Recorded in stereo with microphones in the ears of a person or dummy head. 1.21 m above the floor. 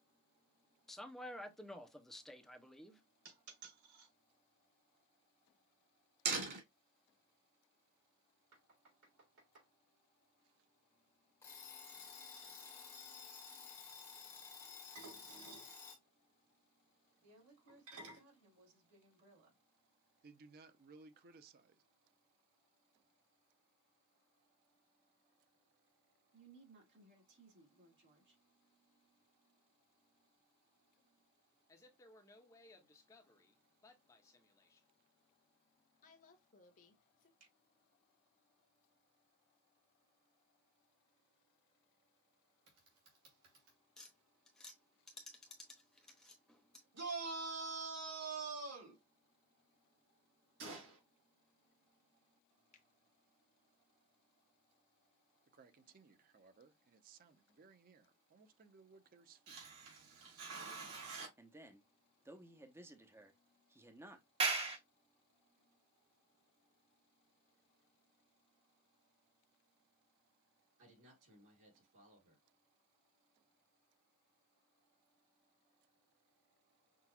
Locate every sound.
0.9 s a man speaking: centre (ahead or behind), 0.6 m
3.2 s a dropped coin: 70° right (ahead or behind), 4 m
6.2 s a door slam: 55° right (ahead or behind), 2 m
8.5 s knocking: 85° right, 3 m
11.4 s an alarm clock: 15° left (ahead or behind), 1.6 m
14.9 s dishes clattering: 80° right, 4 m
17.2 s a woman speaking: 80° right, 4 m
20.2 s a man speaking: 50° right (ahead or behind), 0.6 m
26.3 s a woman speaking: 55° right (ahead or behind), 2 m
31.7 s a man speaking: 20° left (ahead or behind), 1.3 m
36.0 s a woman speaking: 45° left (ahead or behind), 1.3 m
37.4 s a finger snap: 80° right, 3.5 m
42.7 s typing on a keyboard: 65° right (ahead or behind), 2.5 m
44.0 s tapping: 5° left (ahead or behind), 0.9 m
46.9 s a shout: 85° right, 2.5 m
50.6 s a gunshot: 65° right (ahead or behind), 3.5 m
52.7 s a finger snap: 40° left (ahead or behind), 0.9 m
55.5 s a man speaking: 45° right (ahead or behind), 0.6 m
59.5 s a hiss: 75° right (ahead or behind), 3.5 m
61.4 s a man speaking: 10° right (ahead or behind), 0.7 m
64.4 s a clap: 25° right (ahead or behind), 0.8 m
70.8 s a man speaking: 75° right (ahead or behind), 4 m